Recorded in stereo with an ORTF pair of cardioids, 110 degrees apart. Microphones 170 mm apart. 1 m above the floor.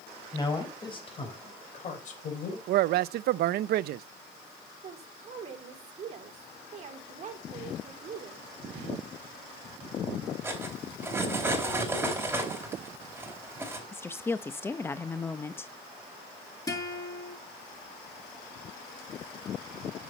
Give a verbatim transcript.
Now at this time, carts were arrested for burning bridges. Those horrid mosquitoes, they are dreadfully inconvenient. Mister Skeelty stared at him a moment.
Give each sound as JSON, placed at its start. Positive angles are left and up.
{"t": 0.3, "sound": "a man speaking", "azimuth_deg": 20, "distance_m": 5.0}
{"t": 2.7, "sound": "a man speaking", "azimuth_deg": -70, "distance_m": 0.6}
{"t": 4.8, "sound": "a woman speaking", "azimuth_deg": -40, "distance_m": 3.5}
{"t": 10.4, "sound": "cutlery clinking", "azimuth_deg": -15, "distance_m": 4.0}
{"t": 13.9, "sound": "a woman speaking", "azimuth_deg": 15, "distance_m": 0.7}
{"t": 16.7, "sound": "a guitar", "azimuth_deg": 20, "distance_m": 6.0}